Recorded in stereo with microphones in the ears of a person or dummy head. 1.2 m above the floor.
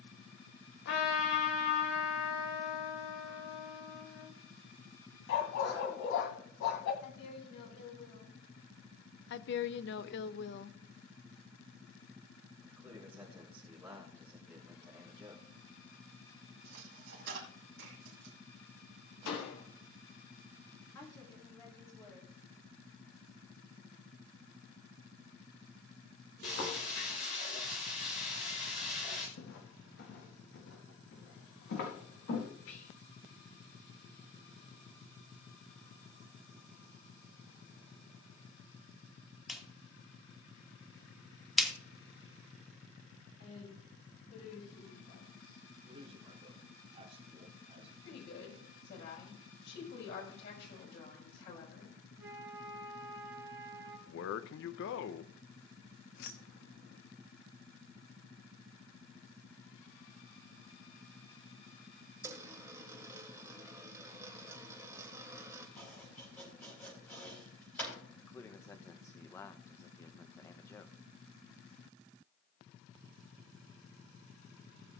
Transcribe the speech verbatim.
I bear you no ill will. Including the sentence he laughed as if he had meant to end a joke. I took it and read his words. Chiefly architectural drawings, however. Where can you go? Including the sentence he laughed as if he had meant to end a joke.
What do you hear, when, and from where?
0.8 s a trumpet: 65° left (ahead or behind), 3 m
5.3 s a dog barking: 70° left (ahead or behind), 2 m
7.0 s a woman speaking: 70° left (ahead or behind), 5.5 m
9.3 s a woman speaking: 50° left (ahead or behind), 0.6 m
12.6 s a man speaking: 5° right (ahead or behind), 4.5 m
16.6 s a dropped coin: 50° right (ahead or behind), 1.8 m
19.2 s a door slam: 90° left, 1.9 m
20.9 s a woman speaking: 20° left (ahead or behind), 2.5 m
26.4 s frying: 65° left (ahead or behind), 4 m
29.4 s footsteps: 70° left (ahead or behind), 3.5 m; by 32.5 s 60° left (ahead or behind), 4.5 m
32.6 s whispering: 85° left, 3 m
39.5 s a clap: centre (ahead or behind), 1.5 m
43.4 s a woman speaking: 65° left (ahead or behind), 4.5 m
45.9 s a man speaking: 25° right (ahead or behind), 2.5 m
48.0 s a woman speaking: 70° left (ahead or behind), 5.5 m
52.2 s a flute: 10° right (ahead or behind), 3 m
54.1 s a man speaking: 65° left (ahead or behind), 0.8 m
56.2 s keys jangling: 60° left (ahead or behind), 0.8 m
62.2 s a dropped coin: 15° right (ahead or behind), 1.2 m
65.8 s chopping: 15° left (ahead or behind), 4.5 m
68.1 s a man speaking: 15° left (ahead or behind), 0.8 m